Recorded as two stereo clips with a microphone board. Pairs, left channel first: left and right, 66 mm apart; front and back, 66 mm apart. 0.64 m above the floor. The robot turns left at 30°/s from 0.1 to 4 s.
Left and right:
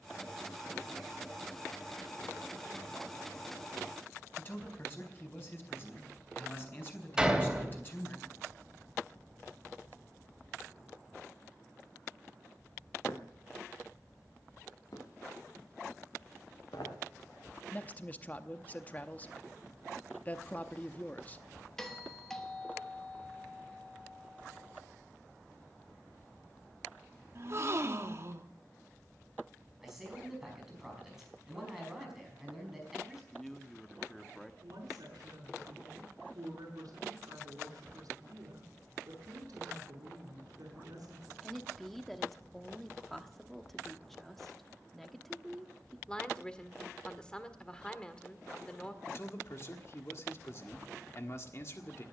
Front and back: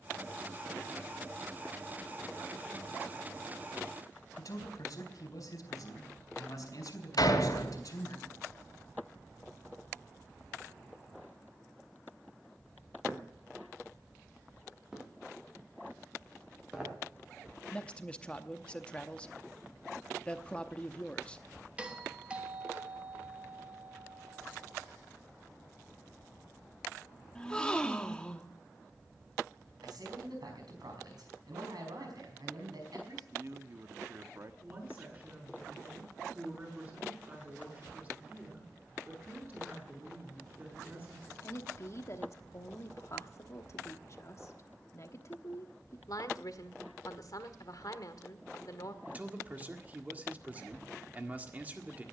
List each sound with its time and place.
4.4 s a man speaking: 35° left, 4 m
7.2 s a door slam: 10° right, 2.5 m
13.0 s footsteps: 110° left, 2.5 m; by 16.9 s 95° left, 7 m
17.7 s a man speaking: 50° left, 0.7 m
21.8 s a doorbell: 160° left, 1.3 m
27.4 s a gasp: 70° right, 1.0 m
29.8 s a man speaking: 175° right, 4.5 m
33.3 s a man speaking: 170° left, 1.0 m
34.6 s a woman speaking: 120° right, 6.5 m
41.4 s a woman speaking: straight ahead, 1.3 m
46.1 s a woman speaking: 15° left, 1.6 m
49.1 s a man speaking: 120° left, 1.6 m